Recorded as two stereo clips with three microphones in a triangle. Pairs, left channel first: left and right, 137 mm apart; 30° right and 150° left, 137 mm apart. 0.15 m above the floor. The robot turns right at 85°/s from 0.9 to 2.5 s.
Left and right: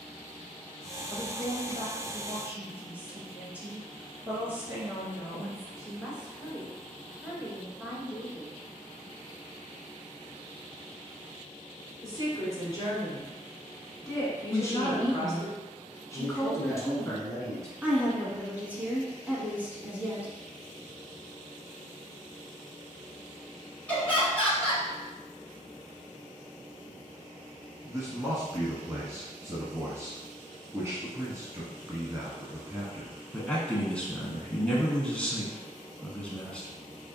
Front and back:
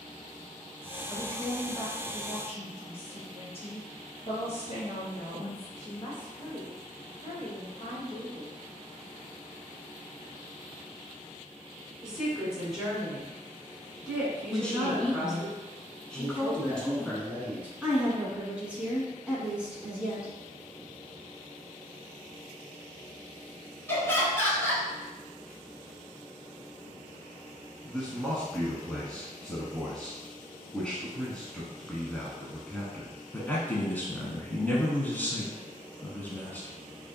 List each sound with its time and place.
1.1 s a woman speaking: 135° right, 1.9 m; by 5.7 s 15° right, 1.9 m
5.8 s a woman speaking: 10° right, 1.9 m
12.0 s a woman speaking: 65° left, 1.7 m
14.5 s a woman speaking: 45° left, 1.1 m
16.1 s a man speaking: 140° right, 1.8 m
17.8 s a woman speaking: 145° right, 1.2 m
23.9 s laughter: 20° left, 1.2 m
27.9 s a man speaking: 100° right, 1.0 m
33.3 s a man speaking: 20° left, 1.0 m